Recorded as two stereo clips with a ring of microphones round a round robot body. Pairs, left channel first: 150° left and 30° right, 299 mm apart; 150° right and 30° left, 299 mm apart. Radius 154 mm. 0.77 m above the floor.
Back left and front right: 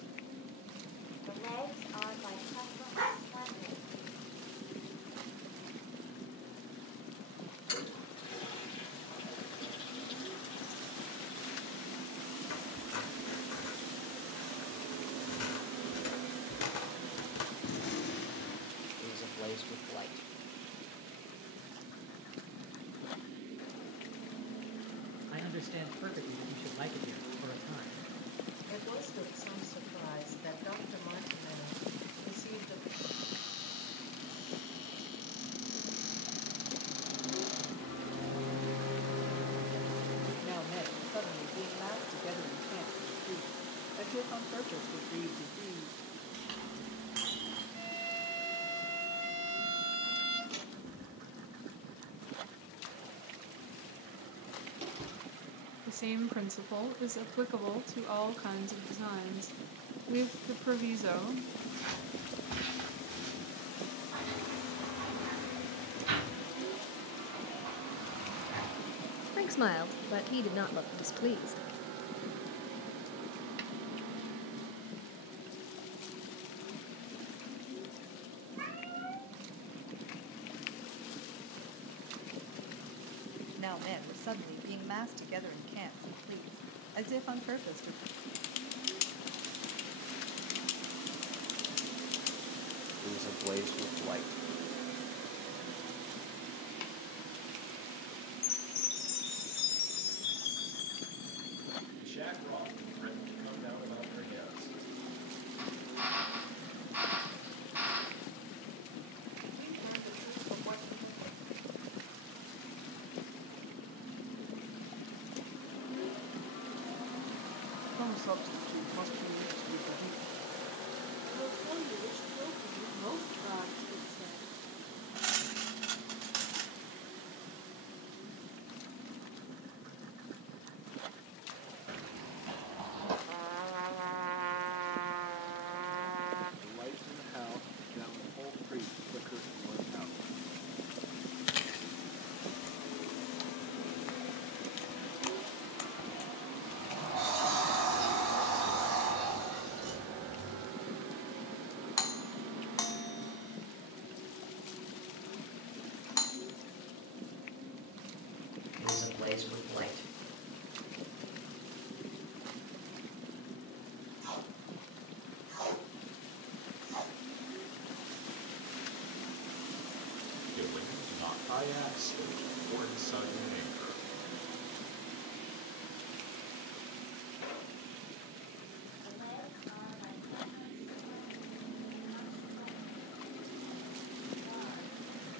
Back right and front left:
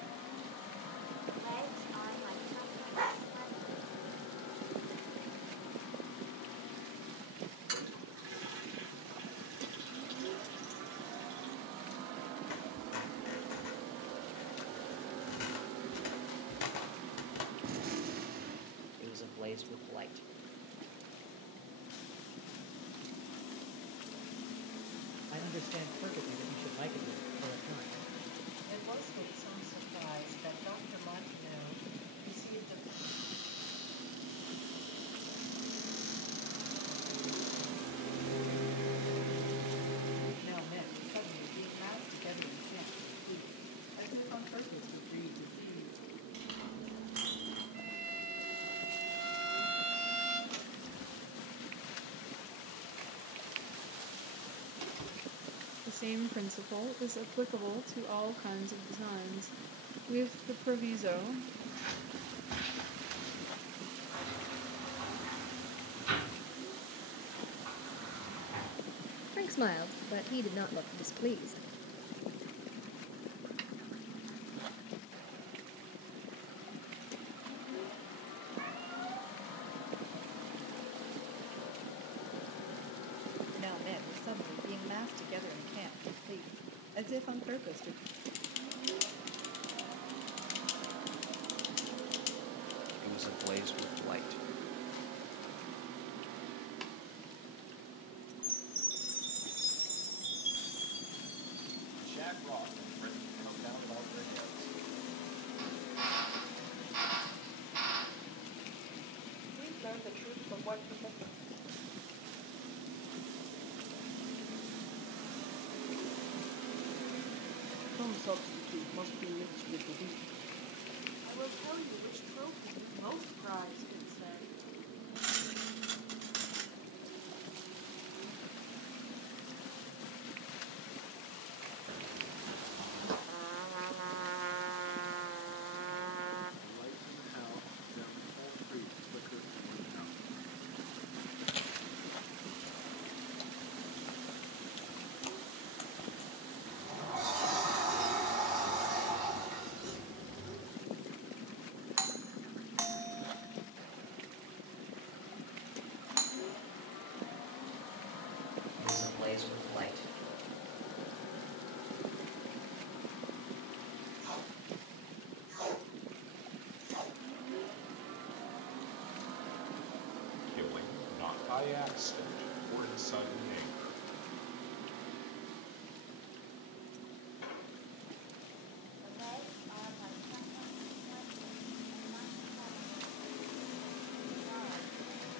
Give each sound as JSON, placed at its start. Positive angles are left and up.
{"t": 1.3, "sound": "a woman speaking", "azimuth_deg": 75, "distance_m": 4.0}
{"t": 3.0, "sound": "a dog barking", "azimuth_deg": 15, "distance_m": 9.0}
{"t": 7.7, "sound": "a toilet flushing", "azimuth_deg": 75, "distance_m": 6.0}
{"t": 12.5, "sound": "a squeak", "azimuth_deg": -165, "distance_m": 1.3}
{"t": 17.6, "sound": "a gunshot", "azimuth_deg": 95, "distance_m": 0.6}
{"t": 19.0, "sound": "a man speaking", "azimuth_deg": 85, "distance_m": 1.3}
{"t": 25.3, "sound": "a man speaking", "azimuth_deg": -25, "distance_m": 1.2}
{"t": 28.7, "sound": "a woman speaking", "azimuth_deg": -160, "distance_m": 3.0}
{"t": 32.9, "sound": "a cupboard door", "azimuth_deg": 160, "distance_m": 3.5}
{"t": 37.8, "sound": "a microwave", "azimuth_deg": 10, "distance_m": 8.0}
{"t": 40.4, "sound": "a woman speaking", "azimuth_deg": -120, "distance_m": 1.7}
{"t": 46.3, "sound": "a clink", "azimuth_deg": -15, "distance_m": 5.5}
{"t": 47.7, "sound": "a violin", "azimuth_deg": 40, "distance_m": 7.0}
{"t": 50.5, "sound": "a door slam", "azimuth_deg": 40, "distance_m": 6.0}
{"t": 55.9, "sound": "a woman speaking", "azimuth_deg": -30, "distance_m": 1.1}
{"t": 61.6, "sound": "scissors", "azimuth_deg": -5, "distance_m": 5.5}
{"t": 64.1, "sound": "a sliding door", "azimuth_deg": -10, "distance_m": 9.5}
{"t": 69.4, "sound": "a woman speaking", "azimuth_deg": 165, "distance_m": 0.6}
{"t": 73.6, "sound": "a snare drum", "azimuth_deg": 25, "distance_m": 1.0}
{"t": 78.5, "sound": "a cat meowing", "azimuth_deg": -15, "distance_m": 7.5}
{"t": 83.6, "sound": "a woman speaking", "azimuth_deg": -35, "distance_m": 1.1}
{"t": 88.1, "sound": "typing on a keyboard", "azimuth_deg": -170, "distance_m": 0.7}
{"t": 93.0, "sound": "a man speaking", "azimuth_deg": 50, "distance_m": 1.2}
{"t": 96.8, "sound": "tapping", "azimuth_deg": 120, "distance_m": 1.3}
{"t": 98.4, "sound": "a chime", "azimuth_deg": 115, "distance_m": 4.0}
{"t": 102.0, "sound": "a man speaking", "azimuth_deg": 20, "distance_m": 4.5}
{"t": 105.6, "sound": "a drill", "azimuth_deg": 55, "distance_m": 6.0}
{"t": 109.6, "sound": "a woman speaking", "azimuth_deg": -65, "distance_m": 3.5}
{"t": 111.2, "sound": "a thud", "azimuth_deg": -30, "distance_m": 5.5}
{"t": 118.0, "sound": "a woman speaking", "azimuth_deg": -40, "distance_m": 1.0}
{"t": 121.2, "sound": "a woman speaking", "azimuth_deg": 40, "distance_m": 2.0}
{"t": 125.2, "sound": "cutlery clinking", "azimuth_deg": -25, "distance_m": 1.0}
{"t": 131.9, "sound": "running footsteps", "azimuth_deg": -15, "distance_m": 0.8}
{"t": 133.3, "sound": "a trumpet", "azimuth_deg": -20, "distance_m": 0.8}
{"t": 136.6, "sound": "a man speaking", "azimuth_deg": -115, "distance_m": 2.0}
{"t": 141.5, "sound": "chewing", "azimuth_deg": 140, "distance_m": 0.9}
{"t": 146.6, "sound": "a sliding door", "azimuth_deg": -35, "distance_m": 7.5}
{"t": 152.0, "sound": "a doorbell", "azimuth_deg": 95, "distance_m": 1.0}
{"t": 158.8, "sound": "a man speaking", "azimuth_deg": 20, "distance_m": 9.0}
{"t": 164.2, "sound": "tape being pulled", "azimuth_deg": -25, "distance_m": 7.5}
{"t": 170.5, "sound": "a man speaking", "azimuth_deg": 10, "distance_m": 2.5}
{"t": 177.4, "sound": "an explosion", "azimuth_deg": -175, "distance_m": 3.5}
{"t": 179.0, "sound": "a woman speaking", "azimuth_deg": 105, "distance_m": 5.0}